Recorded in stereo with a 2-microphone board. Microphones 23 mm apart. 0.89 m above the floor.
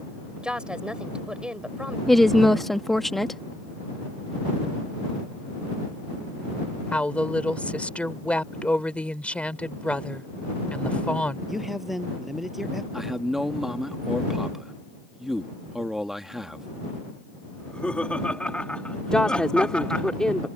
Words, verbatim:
Jost has nothing to put in but promise. It is most unfortunate. How the little sister wept over the enchanted brother and the fawn. You have then limited your effort? I have no mama or papa. You are all I have. Jost has nothing to put in but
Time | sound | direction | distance
0.4 | a woman speaking | 40° right (ahead or behind) | ?
2.1 | a woman speaking | 10° left (ahead or behind) | ?
6.9 | a woman speaking | 70° left (ahead or behind) | ?
11.5 | a man speaking | 10° right (ahead or behind) | ?
12.9 | a man speaking | 15° right (ahead or behind) | ?
17.6 | laughter | 60° left (ahead or behind) | ?
19.1 | a woman speaking | 30° left (ahead or behind) | ?